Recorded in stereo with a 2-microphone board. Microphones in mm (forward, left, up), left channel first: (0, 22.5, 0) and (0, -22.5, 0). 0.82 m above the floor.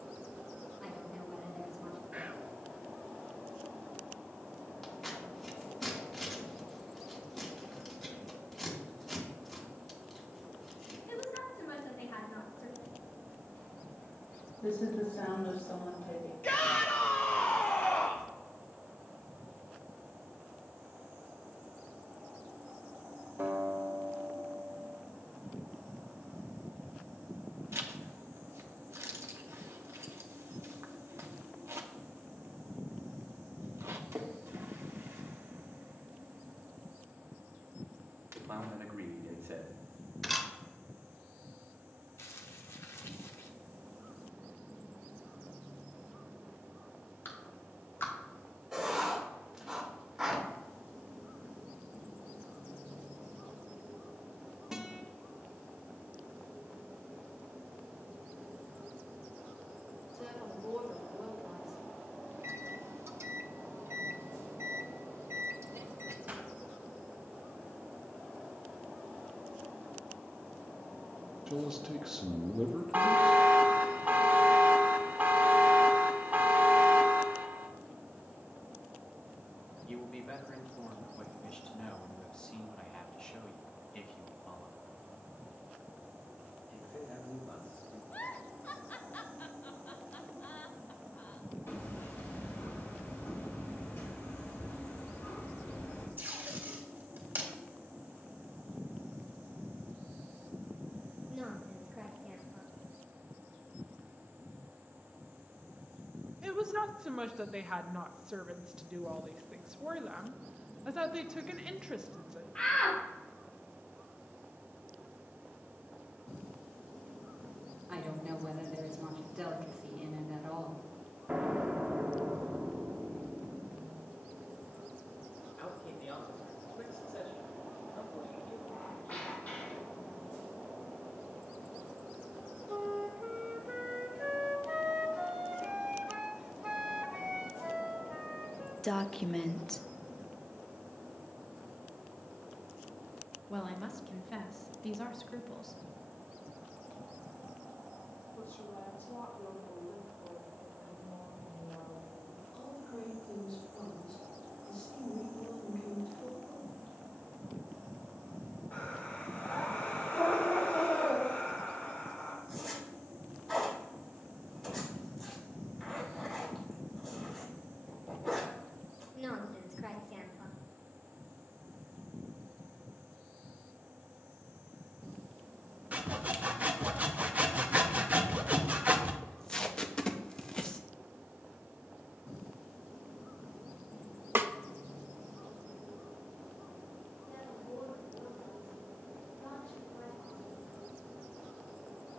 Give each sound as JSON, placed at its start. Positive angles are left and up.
{"t": 0.8, "sound": "a woman speaking", "side_deg": 5, "distance_m": 4.0}
{"t": 2.1, "sound": "whispering", "side_deg": -30, "distance_m": 0.6}
{"t": 4.8, "sound": "scissors", "side_deg": 5, "distance_m": 1.9}
{"t": 11.1, "sound": "a woman speaking", "side_deg": 75, "distance_m": 3.0}
{"t": 12.8, "sound": "typing on a keyboard", "side_deg": 65, "distance_m": 3.0}
{"t": 16.4, "sound": "a shout", "side_deg": 40, "distance_m": 0.6}
{"t": 23.4, "sound": "a guitar", "side_deg": -55, "distance_m": 1.4}
{"t": 27.7, "sound": "a zipper", "side_deg": -80, "distance_m": 0.8}
{"t": 34.1, "sound": "a splash", "side_deg": -80, "distance_m": 1.2}
{"t": 38.3, "sound": "a man speaking", "side_deg": -60, "distance_m": 1.1}
{"t": 40.2, "sound": "a camera shutter", "side_deg": 0, "distance_m": 0.9}
{"t": 42.2, "sound": "crumpling", "side_deg": 80, "distance_m": 0.8}
{"t": 47.2, "sound": "a clap", "side_deg": 55, "distance_m": 1.5}
{"t": 48.7, "sound": "writing", "side_deg": -10, "distance_m": 2.5}
{"t": 54.7, "sound": "a guitar", "side_deg": -10, "distance_m": 1.4}
{"t": 60.1, "sound": "a woman speaking", "side_deg": 0, "distance_m": 3.5}
{"t": 62.3, "sound": "a microwave", "side_deg": -75, "distance_m": 0.6}
{"t": 66.3, "sound": "a pop", "side_deg": -40, "distance_m": 1.5}
{"t": 71.5, "sound": "a man speaking", "side_deg": -10, "distance_m": 0.6}
{"t": 72.9, "sound": "a buzzer", "side_deg": -40, "distance_m": 0.8}
{"t": 79.9, "sound": "a man speaking", "side_deg": 20, "distance_m": 1.0}
{"t": 86.7, "sound": "a man speaking", "side_deg": 30, "distance_m": 2.0}
{"t": 88.1, "sound": "a giggle", "side_deg": 35, "distance_m": 0.5}
{"t": 91.7, "sound": "hammering", "side_deg": 75, "distance_m": 3.5}
{"t": 96.2, "sound": "tape being pulled", "side_deg": -50, "distance_m": 2.0}
{"t": 101.3, "sound": "a woman speaking", "side_deg": -10, "distance_m": 0.9}
{"t": 106.4, "sound": "a woman speaking", "side_deg": -15, "distance_m": 0.6}
{"t": 112.5, "sound": "a shout", "side_deg": 25, "distance_m": 2.5}
{"t": 117.9, "sound": "a woman speaking", "side_deg": -20, "distance_m": 1.7}
{"t": 121.3, "sound": "an explosion", "side_deg": -30, "distance_m": 0.9}
{"t": 125.6, "sound": "a man speaking", "side_deg": 25, "distance_m": 0.9}
{"t": 128.7, "sound": "a squeak", "side_deg": 35, "distance_m": 2.5}
{"t": 132.7, "sound": "a flute", "side_deg": -20, "distance_m": 1.2}
{"t": 138.8, "sound": "a woman speaking", "side_deg": 10, "distance_m": 0.5}
{"t": 143.5, "sound": "a woman speaking", "side_deg": 5, "distance_m": 0.8}
{"t": 148.3, "sound": "a woman speaking", "side_deg": 50, "distance_m": 3.0}
{"t": 152.3, "sound": "a woman speaking", "side_deg": 25, "distance_m": 2.5}
{"t": 158.7, "sound": "breathing", "side_deg": 40, "distance_m": 1.4}
{"t": 162.5, "sound": "a zipper", "side_deg": 10, "distance_m": 3.0}
{"t": 169.2, "sound": "a woman speaking", "side_deg": 0, "distance_m": 2.0}
{"t": 175.9, "sound": "sawing", "side_deg": -35, "distance_m": 0.7}
{"t": 179.2, "sound": "tape being pulled", "side_deg": 20, "distance_m": 0.7}
{"t": 184.3, "sound": "a snare drum", "side_deg": -55, "distance_m": 0.5}
{"t": 187.3, "sound": "a woman speaking", "side_deg": 45, "distance_m": 3.5}